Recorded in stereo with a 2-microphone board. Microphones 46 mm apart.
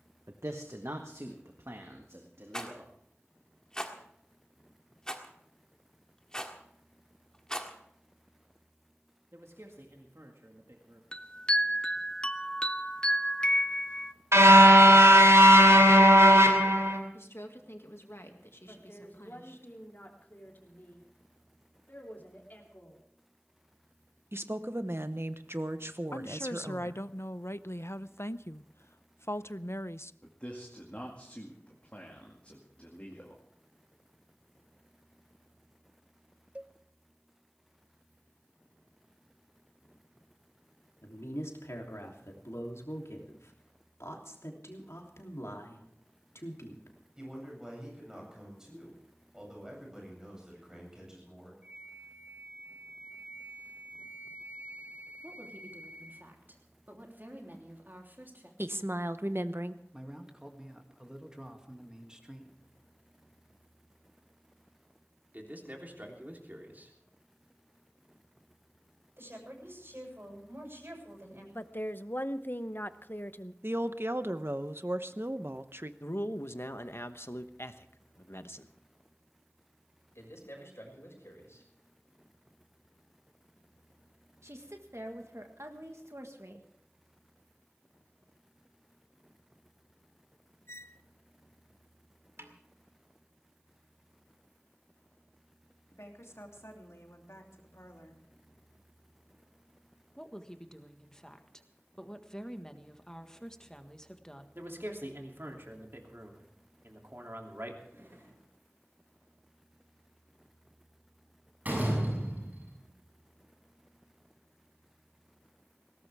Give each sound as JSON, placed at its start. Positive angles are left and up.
{"t": 0.3, "sound": "a man speaking", "side_deg": -85, "distance_m": 1.1}
{"t": 2.5, "sound": "a rattle", "side_deg": 15, "distance_m": 1.6}
{"t": 9.3, "sound": "a man speaking", "side_deg": -70, "distance_m": 1.8}
{"t": 11.1, "sound": "a chime", "side_deg": 20, "distance_m": 0.6}
{"t": 14.3, "sound": "a car horn", "side_deg": -75, "distance_m": 3.0}
{"t": 17.1, "sound": "a woman speaking", "side_deg": 60, "distance_m": 2.0}
{"t": 18.7, "sound": "a woman speaking", "side_deg": 40, "distance_m": 3.0}
{"t": 24.3, "sound": "a woman speaking", "side_deg": -60, "distance_m": 1.0}
{"t": 26.1, "sound": "a woman speaking", "side_deg": 70, "distance_m": 0.6}
{"t": 30.2, "sound": "a man speaking", "side_deg": 30, "distance_m": 2.0}
{"t": 36.5, "sound": "a cowbell", "side_deg": -30, "distance_m": 0.5}
{"t": 41.0, "sound": "a woman speaking", "side_deg": 85, "distance_m": 3.0}
{"t": 47.2, "sound": "a man speaking", "side_deg": -10, "distance_m": 7.5}
{"t": 51.6, "sound": "a flute", "side_deg": -35, "distance_m": 1.3}
{"t": 55.2, "sound": "a woman speaking", "side_deg": -45, "distance_m": 3.5}
{"t": 58.6, "sound": "a woman speaking", "side_deg": -55, "distance_m": 0.9}
{"t": 59.9, "sound": "a man speaking", "side_deg": -15, "distance_m": 2.5}
{"t": 65.3, "sound": "a man speaking", "side_deg": -40, "distance_m": 3.5}
{"t": 69.2, "sound": "a woman speaking", "side_deg": -60, "distance_m": 7.0}
{"t": 71.5, "sound": "a woman speaking", "side_deg": 45, "distance_m": 0.8}
{"t": 73.6, "sound": "a woman speaking", "side_deg": -60, "distance_m": 0.8}
{"t": 76.0, "sound": "a man speaking", "side_deg": 65, "distance_m": 1.0}
{"t": 80.2, "sound": "a man speaking", "side_deg": 70, "distance_m": 6.5}
{"t": 84.4, "sound": "a woman speaking", "side_deg": -85, "distance_m": 1.5}
{"t": 90.7, "sound": "a squeak", "side_deg": 70, "distance_m": 0.6}
{"t": 92.4, "sound": "a snare drum", "side_deg": -70, "distance_m": 2.0}
{"t": 95.9, "sound": "a woman speaking", "side_deg": 75, "distance_m": 3.0}
{"t": 100.2, "sound": "a woman speaking", "side_deg": 10, "distance_m": 1.6}
{"t": 104.5, "sound": "a man speaking", "side_deg": -55, "distance_m": 3.0}
{"t": 107.8, "sound": "a drawer", "side_deg": -50, "distance_m": 6.0}
{"t": 111.7, "sound": "a door slam", "side_deg": -35, "distance_m": 7.0}